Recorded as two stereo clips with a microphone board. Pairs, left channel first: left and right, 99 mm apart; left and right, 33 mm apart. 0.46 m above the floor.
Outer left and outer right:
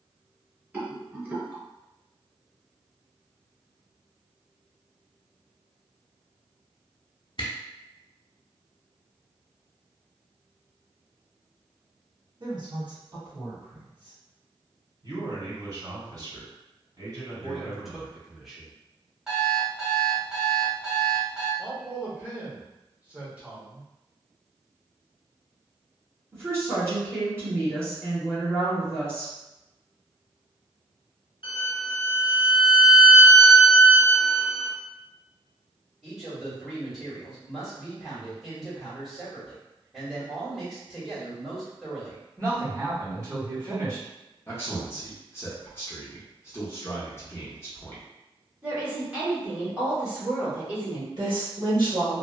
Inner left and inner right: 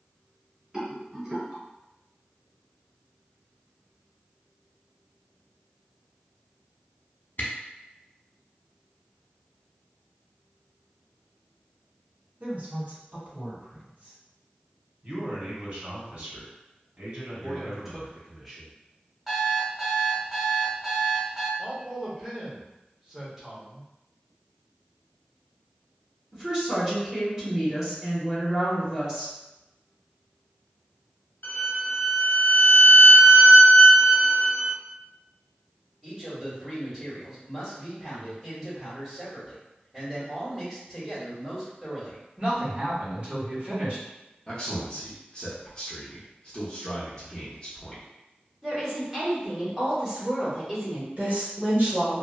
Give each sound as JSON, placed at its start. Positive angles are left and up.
{"t": 0.7, "sound": "a rattle", "side_deg": -15, "distance_m": 1.2}
{"t": 7.4, "sound": "a camera shutter", "side_deg": 55, "distance_m": 0.8}
{"t": 12.4, "sound": "a woman speaking", "side_deg": -45, "distance_m": 1.8}
{"t": 15.0, "sound": "a man speaking", "side_deg": -40, "distance_m": 1.8}
{"t": 17.4, "sound": "a man speaking", "side_deg": -5, "distance_m": 0.8}
{"t": 19.3, "sound": "an alarm clock", "side_deg": -5, "distance_m": 0.9}
{"t": 21.6, "sound": "a man speaking", "side_deg": -15, "distance_m": 1.0}
{"t": 26.3, "sound": "a woman speaking", "side_deg": -20, "distance_m": 1.3}
{"t": 31.4, "sound": "a violin", "side_deg": 65, "distance_m": 1.1}
{"t": 36.0, "sound": "a man speaking", "side_deg": -5, "distance_m": 1.5}
{"t": 42.4, "sound": "a man speaking", "side_deg": -30, "distance_m": 1.4}
{"t": 44.5, "sound": "a man speaking", "side_deg": 25, "distance_m": 0.8}
{"t": 48.6, "sound": "a woman speaking", "side_deg": -15, "distance_m": 1.2}
{"t": 51.2, "sound": "a woman speaking", "side_deg": -40, "distance_m": 1.1}